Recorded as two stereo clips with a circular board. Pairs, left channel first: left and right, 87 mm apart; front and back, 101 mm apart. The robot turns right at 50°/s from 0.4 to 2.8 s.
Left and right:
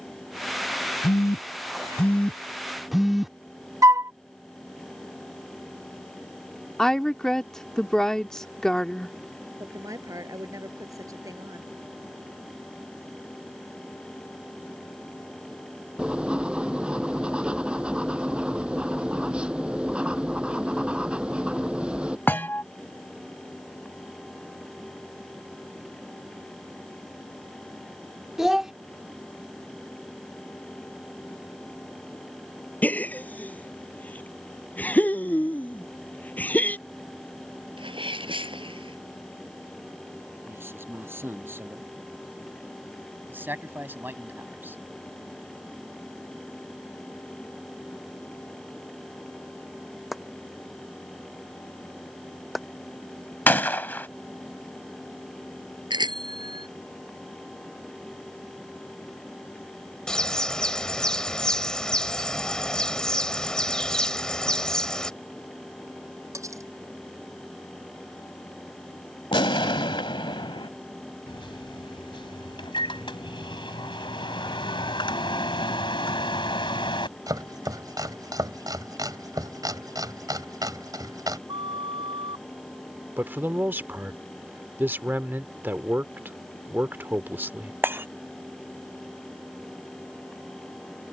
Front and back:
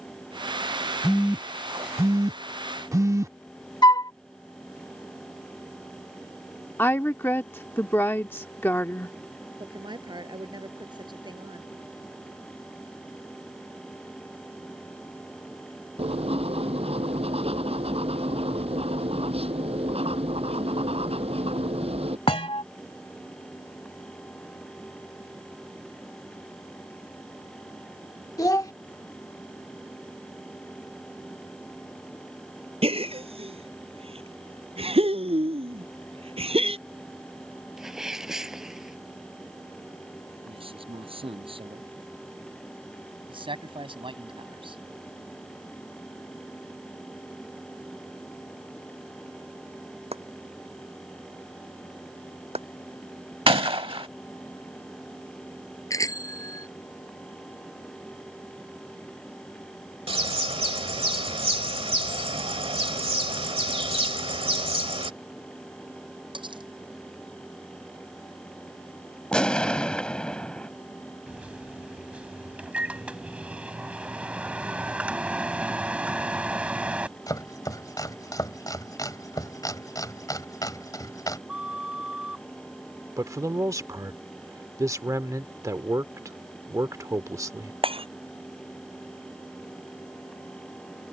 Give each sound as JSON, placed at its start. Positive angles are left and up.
{"t": 1.0, "sound": "a phone buzzing", "azimuth_deg": 95}
{"t": 3.8, "sound": "a flute", "azimuth_deg": -40}
{"t": 6.8, "sound": "a woman speaking", "azimuth_deg": 15}
{"t": 9.6, "sound": "a woman speaking", "azimuth_deg": -140}
{"t": 16.0, "sound": "writing", "azimuth_deg": -165}
{"t": 22.3, "sound": "a thud", "azimuth_deg": 25}
{"t": 28.4, "sound": "a child speaking", "azimuth_deg": -10}
{"t": 32.8, "sound": "a gasp", "azimuth_deg": 160}
{"t": 37.8, "sound": "a sneeze", "azimuth_deg": -95}
{"t": 40.5, "sound": "a man speaking", "azimuth_deg": -155}
{"t": 43.3, "sound": "a man speaking", "azimuth_deg": -155}
{"t": 50.1, "sound": "chopping", "azimuth_deg": 180}
{"t": 53.5, "sound": "a gunshot", "azimuth_deg": 155}
{"t": 55.9, "sound": "a bicycle bell", "azimuth_deg": -55}
{"t": 60.1, "sound": "a bird", "azimuth_deg": 170}
{"t": 66.3, "sound": "cutlery clinking", "azimuth_deg": -145}
{"t": 69.3, "sound": "an explosion", "azimuth_deg": 80}
{"t": 71.3, "sound": "a microwave", "azimuth_deg": 100}
{"t": 77.3, "sound": "chopping", "azimuth_deg": -50}
{"t": 81.5, "sound": "a flute", "azimuth_deg": -100}
{"t": 83.2, "sound": "a man speaking", "azimuth_deg": -145}
{"t": 87.8, "sound": "breaking glass", "azimuth_deg": -155}